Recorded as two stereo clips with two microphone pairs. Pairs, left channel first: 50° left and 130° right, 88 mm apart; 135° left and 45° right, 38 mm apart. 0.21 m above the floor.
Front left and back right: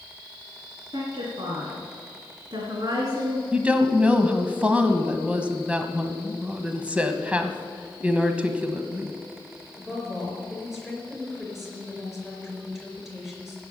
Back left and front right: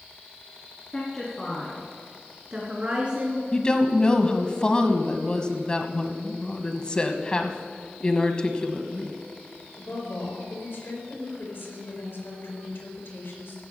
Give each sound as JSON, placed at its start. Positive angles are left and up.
{"t": 0.9, "sound": "a woman speaking", "azimuth_deg": -150, "distance_m": 2.5}
{"t": 3.5, "sound": "a woman speaking", "azimuth_deg": 165, "distance_m": 1.2}
{"t": 9.8, "sound": "a woman speaking", "azimuth_deg": 140, "distance_m": 4.5}